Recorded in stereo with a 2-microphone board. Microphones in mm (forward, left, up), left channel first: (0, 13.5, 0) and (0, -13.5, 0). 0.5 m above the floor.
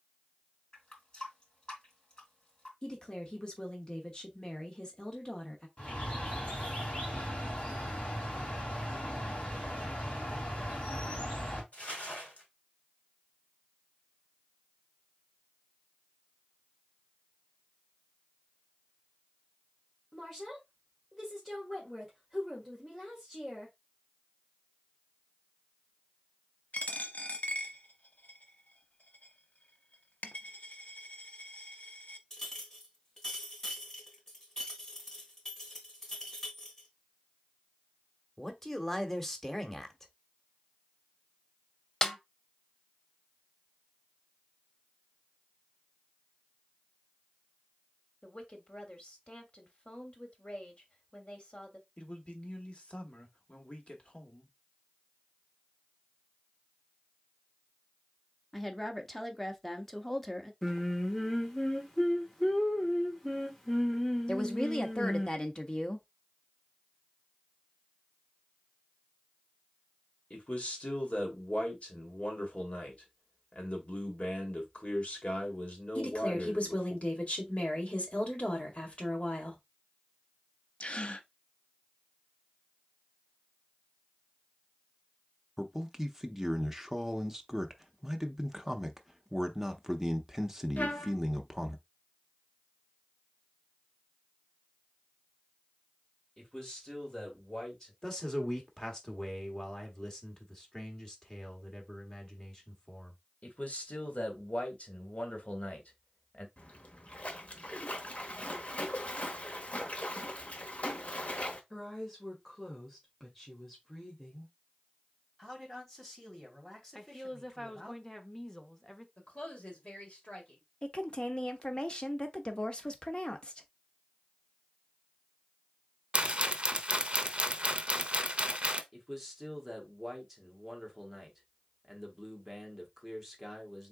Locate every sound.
0.7 s a running tap: 35° left (ahead or behind), 3 m
2.8 s a woman speaking: 30° left (ahead or behind), 1.0 m
5.8 s a bird: 40° left (ahead or behind), 2.5 m
11.7 s crumpling: 55° left (ahead or behind), 3 m
20.1 s a woman speaking: 10° left (ahead or behind), 1.5 m
26.7 s a dropped coin: 65° left (ahead or behind), 0.6 m
32.3 s a clink: 15° left (ahead or behind), 2.5 m
38.4 s a man speaking: 15° left (ahead or behind), 1.0 m
42.0 s a snare drum: 20° left (ahead or behind), 0.8 m
48.2 s a woman speaking: 40° left (ahead or behind), 1.2 m
52.0 s a man speaking: 45° left (ahead or behind), 1.3 m
58.5 s a woman speaking: 10° left (ahead or behind), 0.7 m
60.6 s singing: 10° left (ahead or behind), 1.2 m
64.3 s a woman speaking: 30° left (ahead or behind), 0.8 m
70.3 s a man speaking: 50° left (ahead or behind), 2.0 m
76.0 s a woman speaking: 50° left (ahead or behind), 1.9 m
80.8 s a gasp: 45° left (ahead or behind), 0.5 m
85.6 s a man speaking: 10° right (ahead or behind), 0.7 m
90.8 s a trumpet: 80° left, 0.7 m
96.4 s a man speaking: 20° left (ahead or behind), 3 m
98.0 s a man speaking: 25° left (ahead or behind), 1.4 m
103.4 s a man speaking: 55° left (ahead or behind), 1.5 m
106.6 s a splash: 50° left (ahead or behind), 1.1 m
111.7 s a woman speaking: 5° left (ahead or behind), 1.5 m
115.4 s a man speaking: 10° left (ahead or behind), 2.5 m
117.0 s a woman speaking: 15° left (ahead or behind), 1.0 m
119.2 s a woman speaking: 45° left (ahead or behind), 2 m
120.8 s a woman speaking: 40° left (ahead or behind), 0.8 m
126.1 s a rattle: 45° right (ahead or behind), 0.6 m
128.9 s a man speaking: 5° right (ahead or behind), 1.5 m